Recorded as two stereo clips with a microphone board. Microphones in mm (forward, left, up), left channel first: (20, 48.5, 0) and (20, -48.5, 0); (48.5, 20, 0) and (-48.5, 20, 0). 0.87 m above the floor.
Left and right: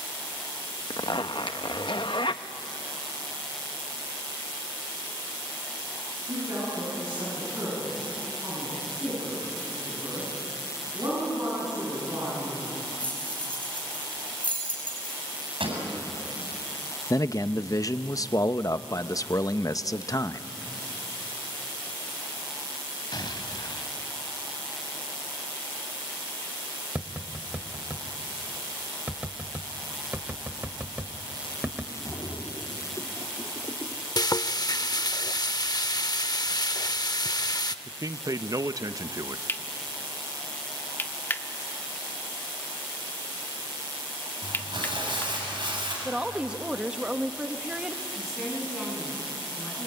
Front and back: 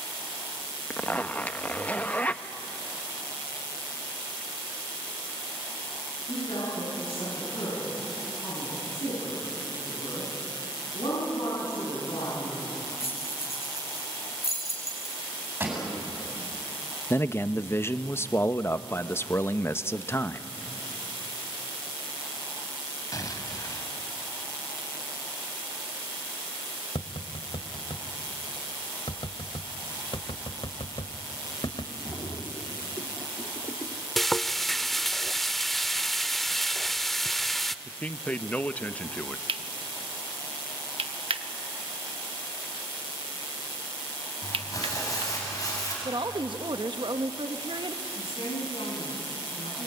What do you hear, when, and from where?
0.9 s a zipper: 70° left, 0.7 m
6.3 s a woman speaking: 35° right, 10 m
13.0 s keys jangling: 10° left, 6 m
15.6 s a pop: 110° right, 6.5 m
17.1 s a man speaking: 55° left, 0.6 m
23.1 s an explosion: 50° left, 1.9 m
26.9 s tapping: 20° right, 1.2 m
32.0 s a splash: 45° left, 1.1 m
34.2 s frying: 85° left, 0.6 m
37.9 s a man speaking: 70° right, 0.5 m
39.5 s cutlery clinking: 155° left, 0.8 m
44.4 s crumpling: 55° right, 6.5 m
46.0 s a woman speaking: 170° right, 1.0 m
48.1 s a woman speaking: 5° right, 7.5 m